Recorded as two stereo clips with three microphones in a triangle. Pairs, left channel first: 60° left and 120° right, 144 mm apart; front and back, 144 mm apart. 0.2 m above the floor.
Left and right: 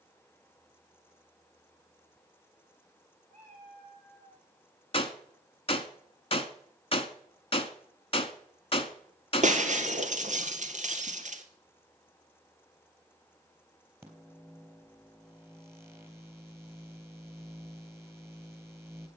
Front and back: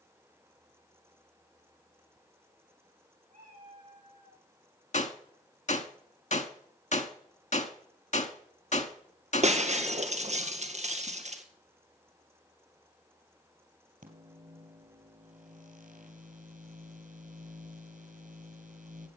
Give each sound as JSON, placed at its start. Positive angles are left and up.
{"t": 3.3, "sound": "a cat meowing", "azimuth_deg": -150, "distance_m": 5.5}
{"t": 4.9, "sound": "a gunshot", "azimuth_deg": 20, "distance_m": 1.2}
{"t": 9.4, "sound": "breaking glass", "azimuth_deg": -145, "distance_m": 1.8}
{"t": 14.0, "sound": "a microwave", "azimuth_deg": 170, "distance_m": 3.5}